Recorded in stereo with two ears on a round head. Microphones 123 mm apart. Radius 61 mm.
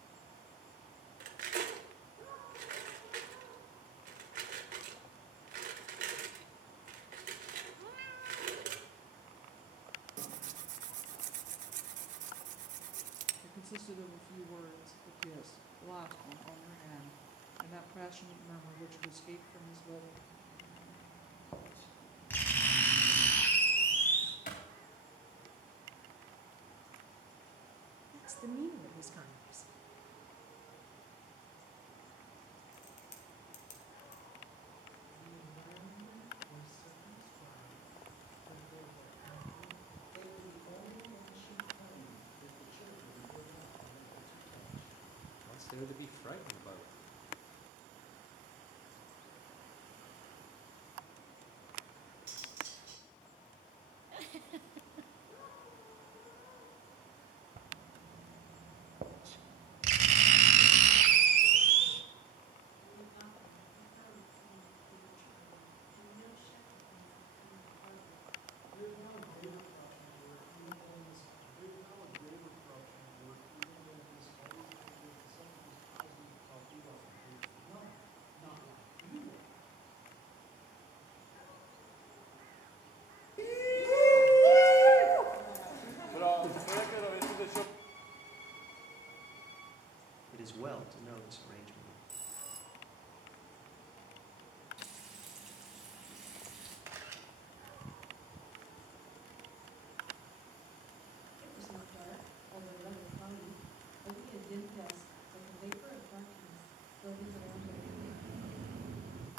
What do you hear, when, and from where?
1.2 s cutlery clinking: 65° right (ahead or behind), 1.1 m
7.8 s a cat meowing: 85° right, 0.6 m
10.2 s tearing paper: 65° right (ahead or behind), 0.6 m
13.4 s a woman speaking: 5° left (ahead or behind), 0.8 m
20.1 s writing: 15° left (ahead or behind), 1.4 m
24.5 s a clap: 70° left (ahead or behind), 3 m
28.1 s a woman speaking: 20° right (ahead or behind), 1.0 m
32.7 s a crack: 60° left (ahead or behind), 1.4 m
35.1 s a woman speaking: 35° left (ahead or behind), 1.8 m
40.1 s a woman speaking: 60° left (ahead or behind), 2.5 m
45.5 s a man speaking: 25° left (ahead or behind), 1.0 m
52.3 s cutlery clinking: 20° right (ahead or behind), 5.5 m
54.1 s a giggle: 55° right (ahead or behind), 0.6 m
57.6 s writing: 55° right (ahead or behind), 1.0 m
62.8 s a woman speaking: 70° left (ahead or behind), 4 m
68.7 s a man speaking: 70° left (ahead or behind), 2.5 m
71.5 s a man speaking: 15° right (ahead or behind), 5.5 m
76.7 s a woman speaking: centre (ahead or behind), 3 m
83.4 s a shout: 20° left (ahead or behind), 0.8 m
87.8 s a violin: 55° left (ahead or behind), 6 m
90.3 s a man speaking: centre (ahead or behind), 1.3 m
92.1 s a bell: 5° left (ahead or behind), 1.2 m
94.8 s frying: 5° right (ahead or behind), 2.5 m
96.9 s a camera shutter: 20° right (ahead or behind), 1.3 m
101.4 s a woman speaking: centre (ahead or behind), 3.5 m
107.2 s a sliding door: 70° right (ahead or behind), 1.2 m